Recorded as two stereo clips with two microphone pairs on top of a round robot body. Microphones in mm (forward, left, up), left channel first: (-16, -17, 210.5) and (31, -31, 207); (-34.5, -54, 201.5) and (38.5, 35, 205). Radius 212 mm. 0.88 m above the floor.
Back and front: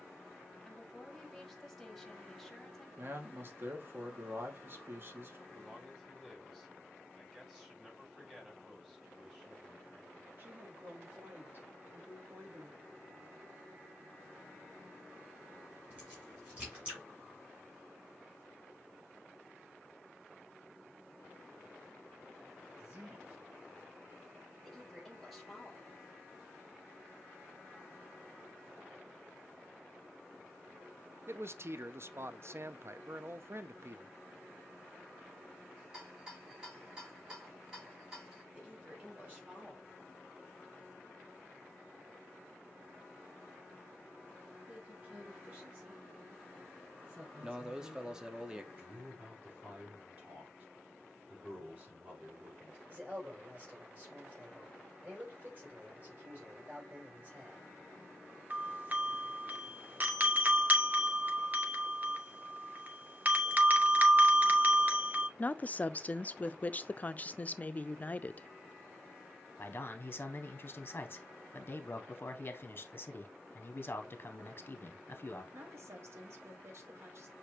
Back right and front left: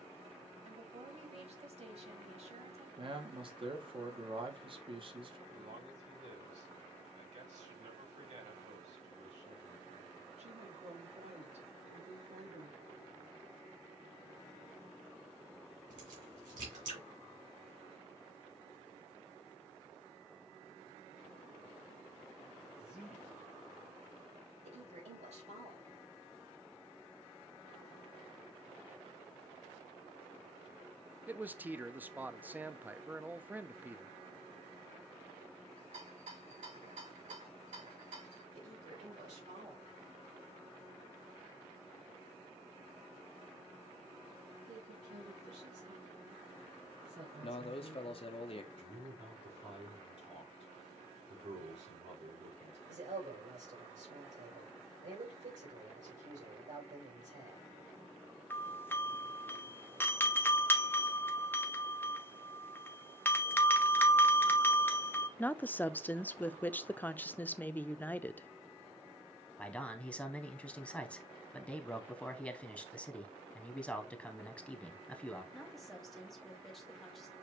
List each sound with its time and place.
0.7 s a woman speaking: 80° left, 1.3 m
3.0 s a man speaking: 15° left, 1.4 m
5.5 s a man speaking: 65° left, 2.5 m
10.4 s a woman speaking: 30° left, 1.8 m
15.9 s a crack: 55° left, 2.5 m
22.8 s a man speaking: 35° right, 1.7 m
24.6 s a woman speaking: 70° left, 4 m
31.3 s a man speaking: 25° right, 0.6 m
35.8 s a rattle: 60° left, 4 m
38.5 s a woman speaking: 50° left, 4 m
44.7 s a woman speaking: 55° left, 2.5 m
47.4 s a man speaking: 90° right, 0.9 m
48.8 s a man speaking: 50° left, 3.5 m
52.9 s a man speaking: 45° left, 4 m
58.5 s a doorbell: 60° right, 1.1 m
65.4 s a woman speaking: 175° right, 0.6 m
69.6 s a man speaking: 160° left, 1.0 m
75.5 s a woman speaking: 40° right, 1.4 m